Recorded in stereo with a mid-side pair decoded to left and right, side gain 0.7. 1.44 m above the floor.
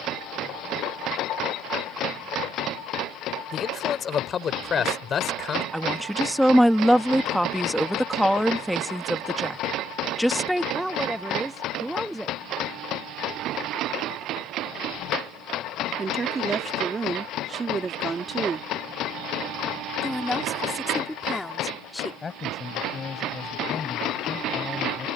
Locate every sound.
3.5 s a man speaking: 35° left
5.7 s a woman speaking: straight ahead
10.7 s a woman speaking: 5° right
16.0 s a woman speaking: 25° right
20.0 s a woman speaking: 5° left
22.2 s a man speaking: 25° left